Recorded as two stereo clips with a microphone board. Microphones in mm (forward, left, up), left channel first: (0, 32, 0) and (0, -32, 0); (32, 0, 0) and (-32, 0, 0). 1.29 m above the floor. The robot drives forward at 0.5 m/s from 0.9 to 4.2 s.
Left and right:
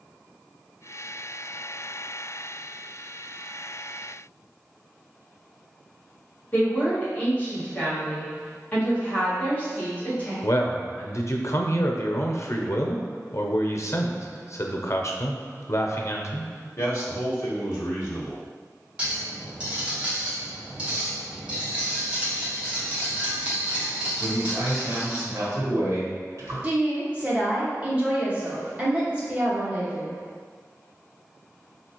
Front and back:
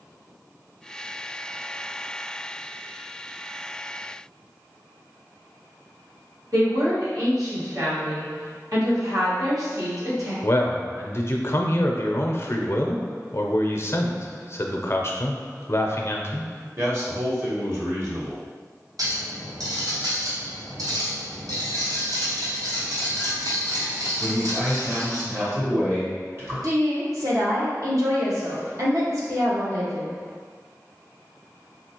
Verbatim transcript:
They were an ancient family and have had their seat in town. Well, and did you come here of your own free will, or were you sent? Said Lukashka, laughing at him. Yes, the whole thing was reasonable. When these ice mountains melted away... Do you, said I, enjoy yourself, and let this be our rendezvous.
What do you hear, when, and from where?
6.5 s a woman speaking: 155° left, 1.6 m
10.4 s a man speaking: 50° left, 0.5 m
16.8 s a man speaking: 135° left, 1.2 m
19.0 s a clink: 165° right, 1.1 m
24.2 s a man speaking: 130° right, 1.3 m
26.6 s a woman speaking: 160° right, 1.0 m